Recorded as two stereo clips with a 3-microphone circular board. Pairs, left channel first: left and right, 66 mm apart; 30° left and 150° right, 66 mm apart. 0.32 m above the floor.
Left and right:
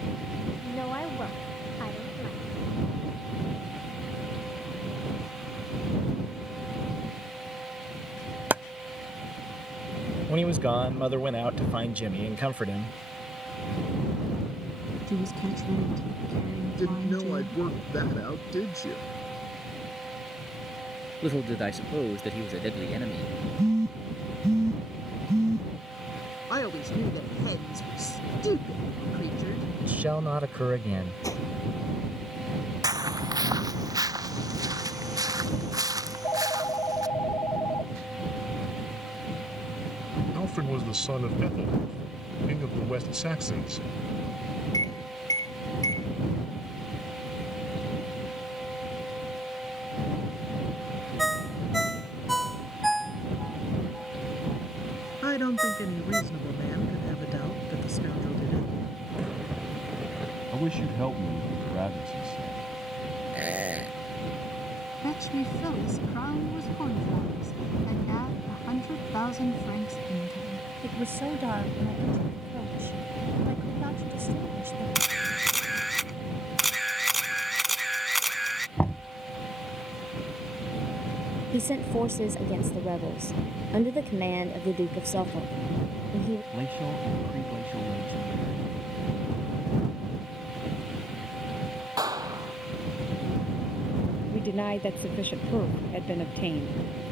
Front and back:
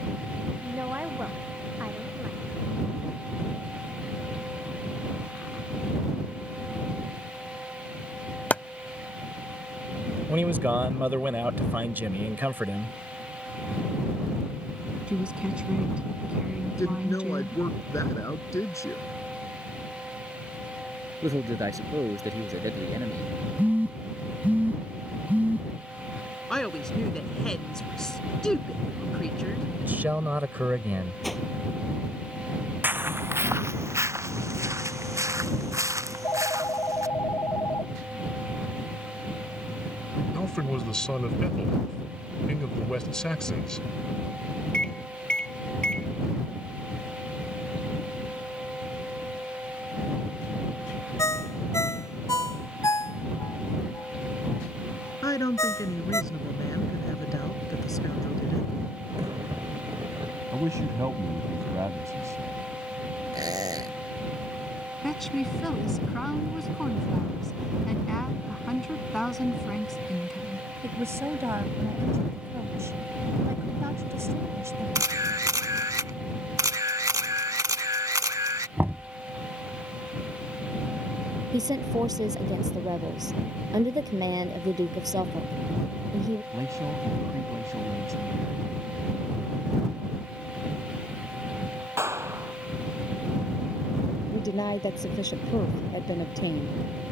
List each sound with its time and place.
0.6 s a woman speaking: 150° left; by 2.5 s 145° left
8.5 s chopping: 35° right
10.3 s a man speaking: 140° right
15.1 s a woman speaking: 80° right
16.8 s a woman speaking: 65° left
21.2 s a man speaking: straight behind
23.6 s a phone buzzing: 90° right
26.5 s a woman speaking: 110° left
29.8 s a man speaking: 125° right
31.2 s a whoosh: 120° left
32.8 s footsteps: 90° right; by 37.0 s 110° right
36.0 s a phone ringing: 65° left
40.3 s a man speaking: 30° right
44.7 s a microwave: 105° left
51.2 s a ringtone: straight ahead
55.2 s a woman speaking: 50° left
59.1 s a crack: 170° right
60.5 s a man speaking: 165° right
63.3 s a squeak: 155° right
65.0 s a woman speaking: 115° left
70.8 s a woman speaking: 130° right
75.0 s a camera shutter: straight behind
78.8 s knocking: 155° left
81.5 s a woman speaking: 140° right
86.5 s a man speaking: 145° right
92.0 s a clap: 105° right
94.3 s a woman speaking: 25° left